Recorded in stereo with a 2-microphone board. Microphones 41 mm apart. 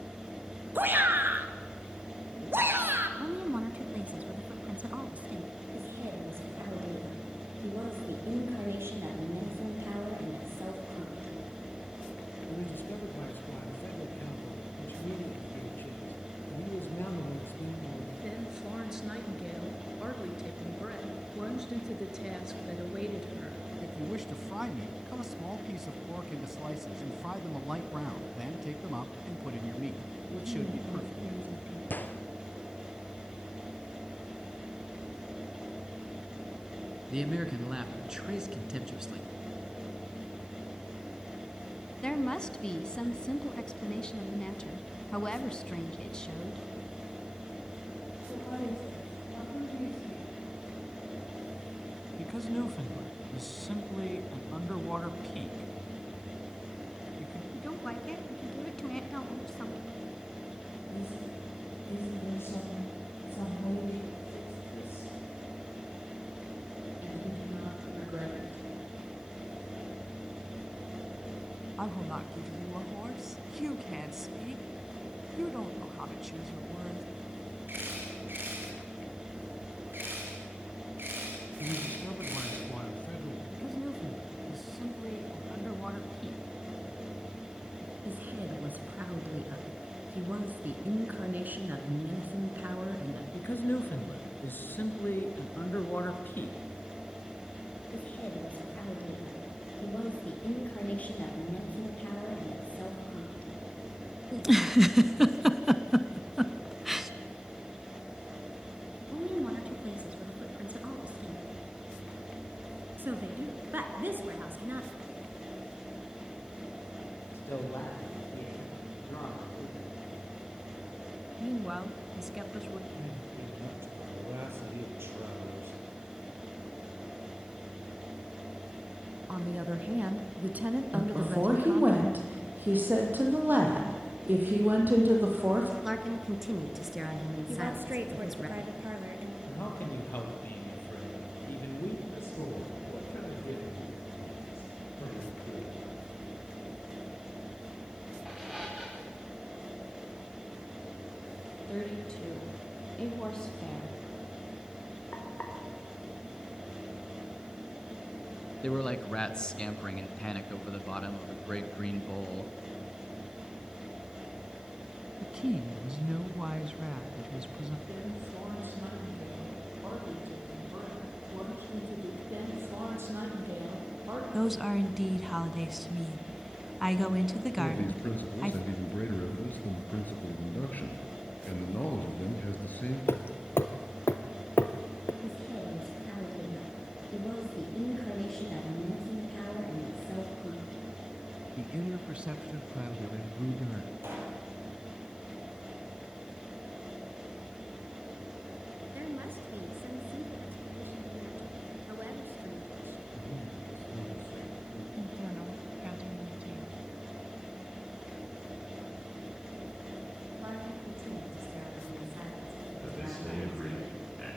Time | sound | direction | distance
0.8 | a shout | 50° right (ahead or behind) | 2 m
3.2 | a woman speaking | 35° right (ahead or behind) | 1.2 m
5.7 | a woman speaking | 70° right (ahead or behind) | 5 m
12.5 | a man speaking | 50° left (ahead or behind) | 3 m
18.2 | a woman speaking | 15° right (ahead or behind) | 2.5 m
23.8 | a man speaking | 10° right (ahead or behind) | 1.0 m
30.3 | a woman speaking | 45° right (ahead or behind) | 3 m
31.9 | a gunshot | 45° left (ahead or behind) | 0.7 m
37.1 | a man speaking | 15° right (ahead or behind) | 2 m
42.0 | a woman speaking | 20° left (ahead or behind) | 1.2 m
48.3 | a woman speaking | 25° left (ahead or behind) | 7 m
52.2 | a man speaking | 5° left (ahead or behind) | 1.2 m
57.5 | a woman speaking | 10° left (ahead or behind) | 1.9 m
60.9 | a woman speaking | 70° left (ahead or behind) | 5.5 m
67.0 | a woman speaking | 65° right (ahead or behind) | 6 m
71.8 | a woman speaking | 10° right (ahead or behind) | 1.1 m
77.7 | a camera shutter | 55° right (ahead or behind) | 6.5 m
81.6 | a man speaking | 30° left (ahead or behind) | 1.7 m
83.5 | a man speaking | centre (ahead or behind) | 1.1 m
88.0 | a woman speaking | 45° right (ahead or behind) | 2 m
93.3 | a man speaking | 50° left (ahead or behind) | 2.5 m
97.9 | a woman speaking | 35° left (ahead or behind) | 4.5 m
104.3 | a giggle | 10° right (ahead or behind) | 0.9 m
109.1 | a woman speaking | 30° right (ahead or behind) | 3 m
113.0 | a woman speaking | 50° right (ahead or behind) | 2.5 m
117.3 | a man speaking | 80° left | 7.5 m
121.4 | a woman speaking | 10° right (ahead or behind) | 1.3 m
122.9 | a man speaking | 70° right (ahead or behind) | 3.5 m
129.3 | a woman speaking | 40° right (ahead or behind) | 1.7 m
130.9 | a woman speaking | 45° right (ahead or behind) | 5 m
135.8 | a woman speaking | 10° right (ahead or behind) | 2.5 m
137.5 | a woman speaking | 55° right (ahead or behind) | 2.5 m
139.5 | a man speaking | 50° left (ahead or behind) | 4 m
142.1 | a man speaking | 80° left | 6.5 m
148.2 | a squeak | 10° right (ahead or behind) | 6.5 m
151.7 | a woman speaking | 20° left (ahead or behind) | 4 m
155.1 | frying | 40° left (ahead or behind) | 4.5 m
158.6 | a man speaking | 20° left (ahead or behind) | 1.2 m
165.2 | a woman speaking | 20° right (ahead or behind) | 1.0 m
167.9 | a woman speaking | 55° right (ahead or behind) | 5.5 m
172.3 | a woman speaking | 70° right (ahead or behind) | 6 m
174.3 | a woman speaking | 5° right (ahead or behind) | 1.4 m
177.6 | a man speaking | 40° left (ahead or behind) | 3.5 m
183.1 | hammering | 65° left (ahead or behind) | 1.3 m
185.2 | a woman speaking | 10° left (ahead or behind) | 4 m
191.6 | a man speaking | 25° right (ahead or behind) | 1.1 m
194.0 | a pop | 60° right (ahead or behind) | 5 m
198.9 | a woman speaking | 55° right (ahead or behind) | 2 m
203.1 | a man speaking | 60° left (ahead or behind) | 2.5 m
204.9 | a woman speaking | 30° right (ahead or behind) | 1.2 m
210.4 | a woman speaking | 80° right | 9 m
212.8 | a man speaking | 5° right (ahead or behind) | 7.5 m